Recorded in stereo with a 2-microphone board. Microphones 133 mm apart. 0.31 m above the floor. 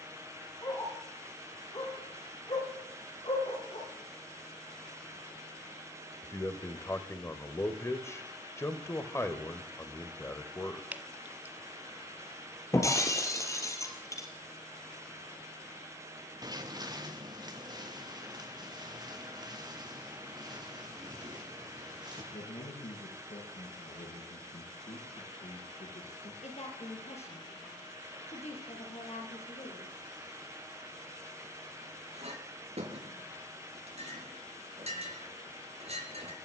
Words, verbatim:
You have been talking on a low pitch. Jump to a high one on the emphatic word. Is that the impression? Produced by the whole out of the room.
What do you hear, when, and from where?
0.6 s a dog barking: 30° left (ahead or behind), 6 m; by 3.9 s 45° left (ahead or behind), 6 m
6.2 s a man speaking: 20° left (ahead or behind), 1.3 m
10.9 s dripping: 15° right (ahead or behind), 0.7 m
12.7 s breaking glass: 25° left (ahead or behind), 3 m
16.4 s footsteps: 30° right (ahead or behind), 1.7 m
22.3 s a man speaking: 75° left (ahead or behind), 6.5 m
26.4 s a woman speaking: 50° left (ahead or behind), 7 m
32.1 s a clink: 55° right (ahead or behind), 4 m